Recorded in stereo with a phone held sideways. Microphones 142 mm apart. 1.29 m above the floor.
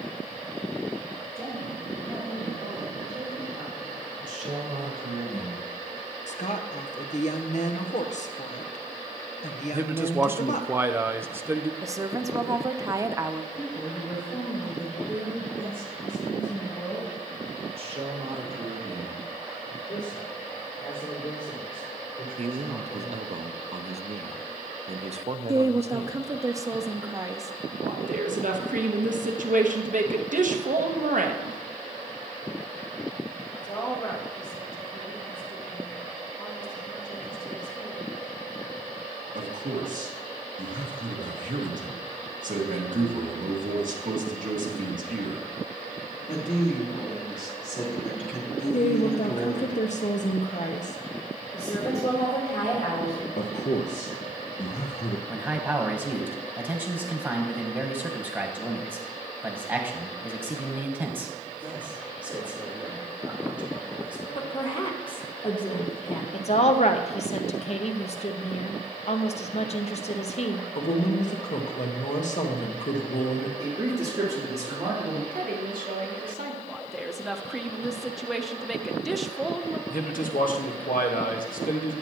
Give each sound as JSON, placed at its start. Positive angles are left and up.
{"t": 1.4, "sound": "a woman speaking", "side_deg": -20, "distance_m": 3.0}
{"t": 4.2, "sound": "a man speaking", "side_deg": -70, "distance_m": 4.0}
{"t": 6.3, "sound": "a woman speaking", "side_deg": 60, "distance_m": 0.8}
{"t": 9.7, "sound": "a man speaking", "side_deg": -15, "distance_m": 0.5}
{"t": 11.8, "sound": "a woman speaking", "side_deg": -20, "distance_m": 0.5}
{"t": 13.5, "sound": "a woman speaking", "side_deg": 5, "distance_m": 4.0}
{"t": 17.7, "sound": "a man speaking", "side_deg": -45, "distance_m": 2.0}
{"t": 19.7, "sound": "a man speaking", "side_deg": 45, "distance_m": 4.5}
{"t": 22.4, "sound": "a man speaking", "side_deg": -50, "distance_m": 0.6}
{"t": 25.5, "sound": "a woman speaking", "side_deg": -25, "distance_m": 0.6}
{"t": 27.8, "sound": "a woman speaking", "side_deg": -65, "distance_m": 1.1}
{"t": 33.5, "sound": "a woman speaking", "side_deg": 35, "distance_m": 2.5}
{"t": 39.4, "sound": "a man speaking", "side_deg": -70, "distance_m": 1.8}
{"t": 46.3, "sound": "a woman speaking", "side_deg": 60, "distance_m": 3.5}
{"t": 48.7, "sound": "a woman speaking", "side_deg": 60, "distance_m": 0.6}
{"t": 51.5, "sound": "a woman speaking", "side_deg": 50, "distance_m": 3.5}
{"t": 53.4, "sound": "a man speaking", "side_deg": 55, "distance_m": 0.7}
{"t": 55.3, "sound": "a man speaking", "side_deg": -10, "distance_m": 1.1}
{"t": 61.6, "sound": "a man speaking", "side_deg": -10, "distance_m": 2.5}
{"t": 64.3, "sound": "a woman speaking", "side_deg": 35, "distance_m": 1.7}
{"t": 66.3, "sound": "a woman speaking", "side_deg": 50, "distance_m": 0.7}
{"t": 70.8, "sound": "a woman speaking", "side_deg": 60, "distance_m": 1.3}
{"t": 73.6, "sound": "a man speaking", "side_deg": -25, "distance_m": 3.0}
{"t": 75.3, "sound": "a woman speaking", "side_deg": -90, "distance_m": 2.5}
{"t": 76.7, "sound": "a woman speaking", "side_deg": 0, "distance_m": 0.7}
{"t": 79.9, "sound": "a man speaking", "side_deg": 75, "distance_m": 1.3}